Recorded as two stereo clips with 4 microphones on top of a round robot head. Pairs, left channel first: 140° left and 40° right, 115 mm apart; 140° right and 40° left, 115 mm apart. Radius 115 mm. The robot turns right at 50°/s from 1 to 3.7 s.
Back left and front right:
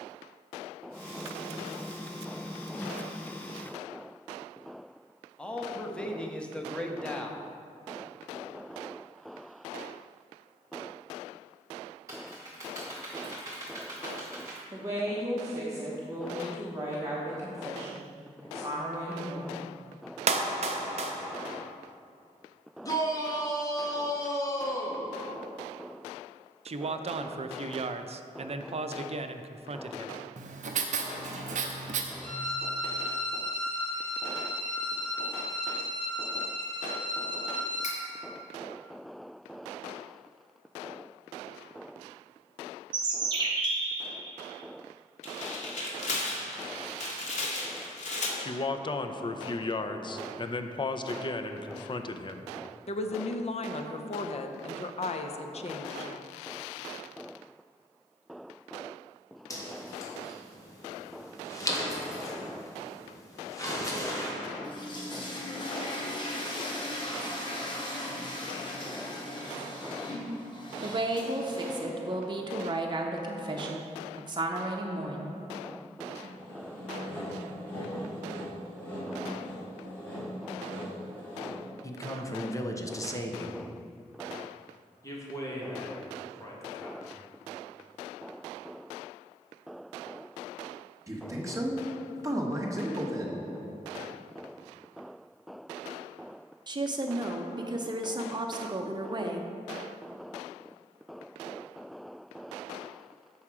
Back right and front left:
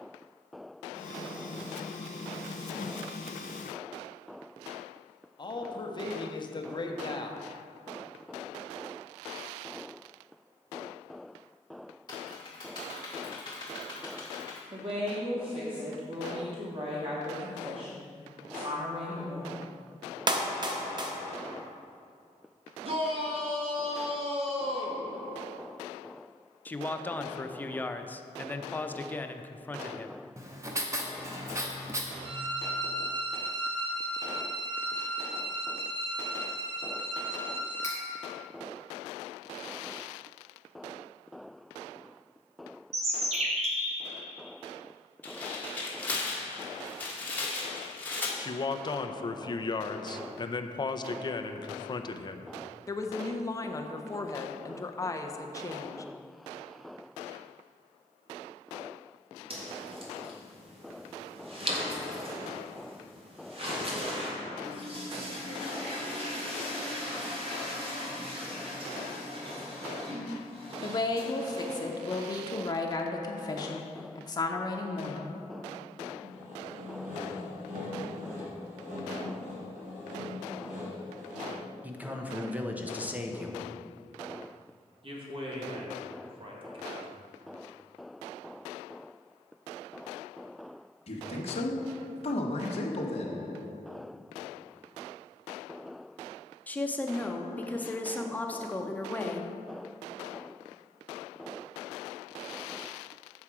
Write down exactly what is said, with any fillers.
All pervading is the great Tao. The way you fix it will need to write out the confession. Tomorrow in the morning. She walked on for a few yards, and then paused again and confronted him. She walked on for a few yards, and then paused again and confronted him. There was a new line on her forehead, and her eyes had changed. The way you'll fix it will be to write out a confession, exonerating Moya. He'd come from the villages to save you. Give way, cried. You think so? Follow my example then. She has said no because there is some obstacle in her way.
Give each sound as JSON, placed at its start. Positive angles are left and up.
{"t": 5.4, "sound": "a man speaking", "azimuth_deg": -145, "distance_m": 1.0}
{"t": 12.1, "sound": "typing on a keyboard", "azimuth_deg": -100, "distance_m": 0.5}
{"t": 14.7, "sound": "a woman speaking", "azimuth_deg": 15, "distance_m": 1.1}
{"t": 20.3, "sound": "a clap", "azimuth_deg": -10, "distance_m": 0.7}
{"t": 22.8, "sound": "a shout", "azimuth_deg": 75, "distance_m": 1.7}
{"t": 26.6, "sound": "a man speaking", "azimuth_deg": -65, "distance_m": 0.5}
{"t": 30.4, "sound": "writing", "azimuth_deg": -25, "distance_m": 0.5}
{"t": 32.2, "sound": "a violin", "azimuth_deg": 115, "distance_m": 3.0}
{"t": 37.8, "sound": "cutlery clinking", "azimuth_deg": 155, "distance_m": 1.9}
{"t": 42.9, "sound": "a bird", "azimuth_deg": 10, "distance_m": 0.6}
{"t": 45.2, "sound": "tearing paper", "azimuth_deg": 145, "distance_m": 1.5}
{"t": 48.4, "sound": "a man speaking", "azimuth_deg": 175, "distance_m": 0.6}
{"t": 52.9, "sound": "a woman speaking", "azimuth_deg": 160, "distance_m": 0.6}
{"t": 59.5, "sound": "a whoosh", "azimuth_deg": 75, "distance_m": 1.8}
{"t": 64.6, "sound": "a toilet flushing", "azimuth_deg": 85, "distance_m": 1.2}
{"t": 70.8, "sound": "a woman speaking", "azimuth_deg": -90, "distance_m": 0.6}
{"t": 76.2, "sound": "sawing", "azimuth_deg": 60, "distance_m": 1.8}
{"t": 81.8, "sound": "a man speaking", "azimuth_deg": 105, "distance_m": 1.0}
{"t": 85.0, "sound": "a man speaking", "azimuth_deg": 75, "distance_m": 1.8}
{"t": 91.1, "sound": "a man speaking", "azimuth_deg": -105, "distance_m": 1.1}
{"t": 96.7, "sound": "a woman speaking", "azimuth_deg": -70, "distance_m": 0.6}